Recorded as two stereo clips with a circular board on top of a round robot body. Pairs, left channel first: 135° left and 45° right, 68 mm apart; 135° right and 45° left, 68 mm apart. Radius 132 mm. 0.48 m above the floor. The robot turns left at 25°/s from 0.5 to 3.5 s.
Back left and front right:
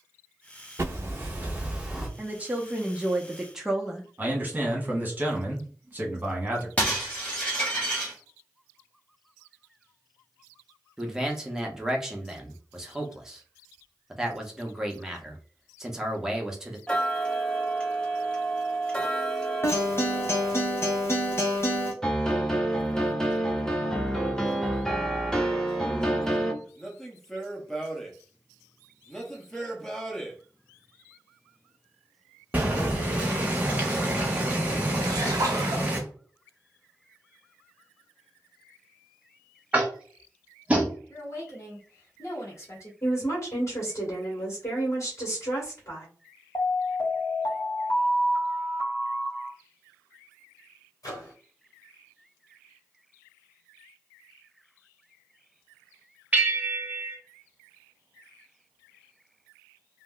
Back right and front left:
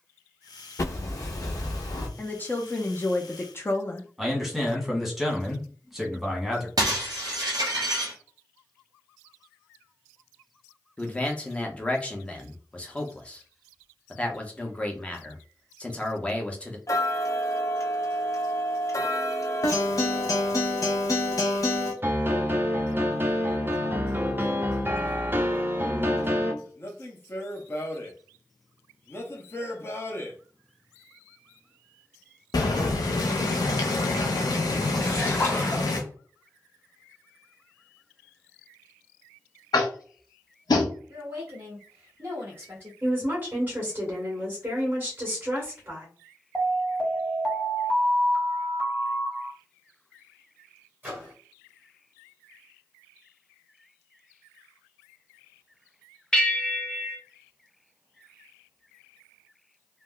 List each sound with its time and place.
0.8 s hammering: 90° right, 0.9 m; by 2.1 s 125° right, 0.9 m
2.2 s a woman speaking: 90° right, 0.8 m; by 4.0 s 125° right, 0.8 m
4.2 s a man speaking: 40° right, 1.4 m
6.8 s breaking glass: 65° left, 1.5 m
11.0 s a man speaking: 110° right, 1.0 m
16.9 s ticking: 150° right, 0.9 m
19.6 s a guitar: 170° right, 0.7 m
22.0 s a piano: 60° left, 0.8 m
26.6 s a man speaking: 145° right, 1.1 m
32.5 s boiling: 115° right, 0.6 m
35.0 s a splash: 80° right, 1.0 m
39.7 s tapping: 115° right, 0.8 m
41.1 s a woman speaking: 95° left, 1.7 m
43.0 s a woman speaking: 100° left, 1.9 m
46.5 s an alarm: 135° left, 1.4 m
51.0 s a microwave: 105° left, 1.9 m
56.3 s a bell: 70° right, 1.1 m